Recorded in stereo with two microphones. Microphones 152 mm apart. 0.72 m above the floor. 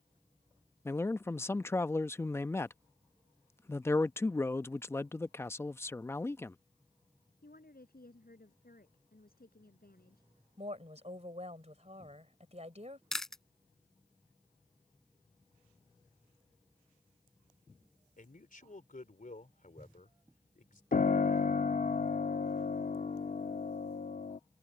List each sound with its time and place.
0.8 s a man speaking: 15° left (ahead or behind)
7.4 s a woman speaking: 80° left
10.6 s a woman speaking: 45° right (ahead or behind)
13.1 s chewing: centre (ahead or behind)
18.2 s a man speaking: 65° left (ahead or behind)
20.9 s a piano: 65° left (ahead or behind)